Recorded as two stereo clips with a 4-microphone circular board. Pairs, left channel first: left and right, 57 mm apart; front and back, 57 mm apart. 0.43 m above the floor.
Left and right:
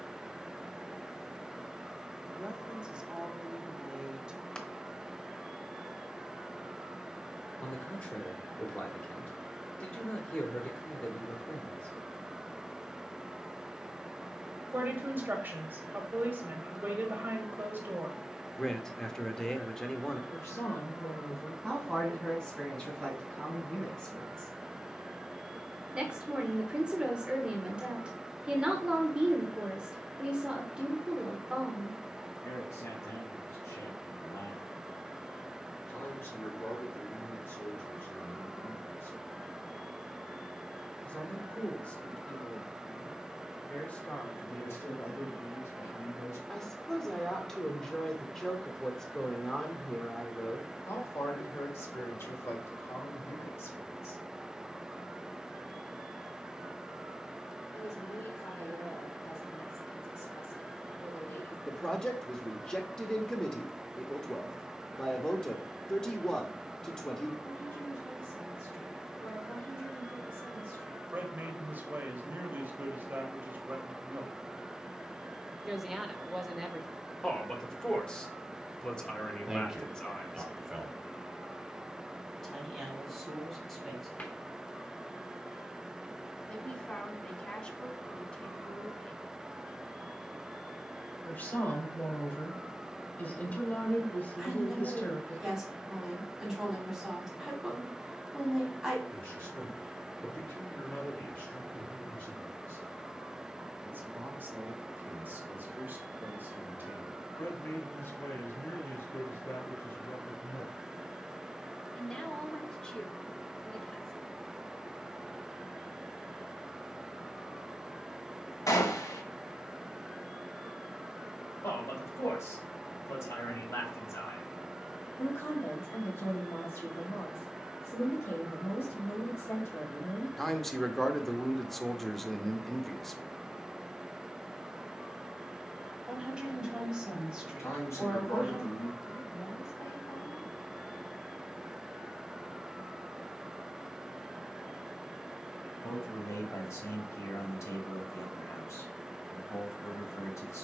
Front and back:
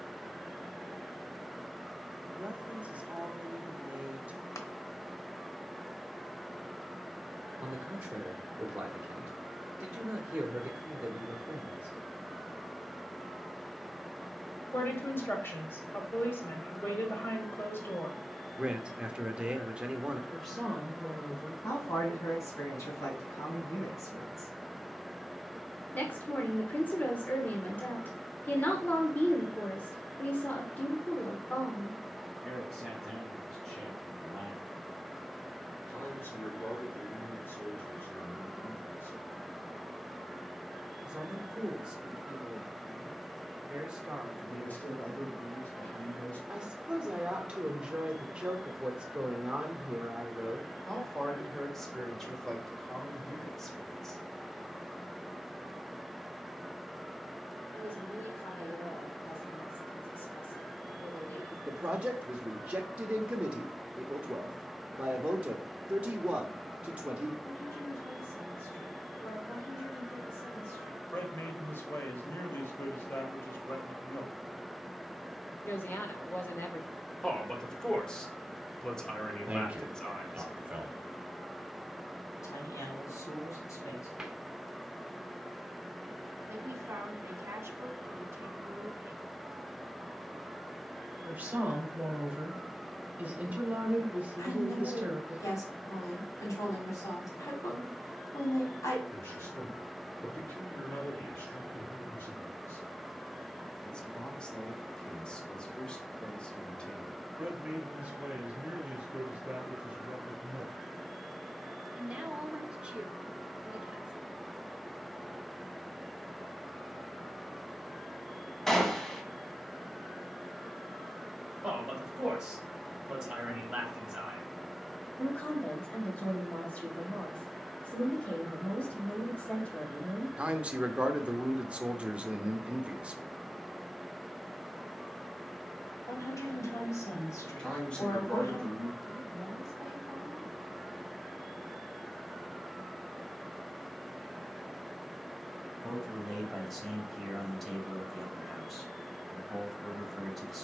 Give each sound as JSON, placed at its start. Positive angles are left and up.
{"t": 2.3, "sound": "a woman speaking", "azimuth_deg": -145, "distance_m": 0.8}
{"t": 4.5, "sound": "crushing", "azimuth_deg": 15, "distance_m": 0.9}
{"t": 7.6, "sound": "a man speaking", "azimuth_deg": 125, "distance_m": 1.2}
{"t": 14.6, "sound": "a woman speaking", "azimuth_deg": -45, "distance_m": 1.7}
{"t": 18.6, "sound": "a man speaking", "azimuth_deg": 150, "distance_m": 0.8}
{"t": 20.3, "sound": "a woman speaking", "azimuth_deg": 85, "distance_m": 1.1}
{"t": 21.6, "sound": "a man speaking", "azimuth_deg": 10, "distance_m": 2.5}
{"t": 25.9, "sound": "a woman speaking", "azimuth_deg": -30, "distance_m": 1.1}
{"t": 32.4, "sound": "a man speaking", "azimuth_deg": 80, "distance_m": 2.5}
{"t": 35.9, "sound": "a man speaking", "azimuth_deg": 50, "distance_m": 4.0}
{"t": 41.0, "sound": "a man speaking", "azimuth_deg": 120, "distance_m": 1.5}
{"t": 44.4, "sound": "a man speaking", "azimuth_deg": 60, "distance_m": 2.0}
{"t": 46.5, "sound": "a woman speaking", "azimuth_deg": 155, "distance_m": 1.4}
{"t": 50.9, "sound": "a man speaking", "azimuth_deg": 85, "distance_m": 1.9}
{"t": 57.7, "sound": "a woman speaking", "azimuth_deg": 50, "distance_m": 4.0}
{"t": 61.7, "sound": "a man speaking", "azimuth_deg": 145, "distance_m": 0.8}
{"t": 67.4, "sound": "a woman speaking", "azimuth_deg": 35, "distance_m": 2.5}
{"t": 71.1, "sound": "a man speaking", "azimuth_deg": -40, "distance_m": 1.5}
{"t": 75.7, "sound": "a woman speaking", "azimuth_deg": -5, "distance_m": 1.1}
{"t": 77.2, "sound": "a man speaking", "azimuth_deg": 50, "distance_m": 1.3}
{"t": 79.5, "sound": "a man speaking", "azimuth_deg": -160, "distance_m": 1.3}
{"t": 82.4, "sound": "a man speaking", "azimuth_deg": 5, "distance_m": 2.5}
{"t": 84.2, "sound": "a cupboard door", "azimuth_deg": 115, "distance_m": 1.2}
{"t": 86.5, "sound": "a man speaking", "azimuth_deg": 155, "distance_m": 1.3}
{"t": 91.2, "sound": "a woman speaking", "azimuth_deg": 135, "distance_m": 1.6}
{"t": 94.4, "sound": "a woman speaking", "azimuth_deg": -5, "distance_m": 3.0}
{"t": 99.1, "sound": "a man speaking", "azimuth_deg": 30, "distance_m": 3.5}
{"t": 103.8, "sound": "a man speaking", "azimuth_deg": -65, "distance_m": 1.4}
{"t": 107.4, "sound": "a man speaking", "azimuth_deg": 120, "distance_m": 2.0}
{"t": 112.0, "sound": "a woman speaking", "azimuth_deg": 145, "distance_m": 1.1}
{"t": 118.7, "sound": "a gunshot", "azimuth_deg": 85, "distance_m": 1.1}
{"t": 121.6, "sound": "a man speaking", "azimuth_deg": 100, "distance_m": 3.0}
{"t": 125.2, "sound": "a woman speaking", "azimuth_deg": 60, "distance_m": 2.5}
{"t": 130.4, "sound": "a man speaking", "azimuth_deg": 170, "distance_m": 0.7}
{"t": 136.1, "sound": "a woman speaking", "azimuth_deg": -10, "distance_m": 2.5}
{"t": 137.6, "sound": "a man speaking", "azimuth_deg": 70, "distance_m": 3.0}
{"t": 139.0, "sound": "a woman speaking", "azimuth_deg": 90, "distance_m": 3.5}
{"t": 145.8, "sound": "a man speaking", "azimuth_deg": 90, "distance_m": 2.0}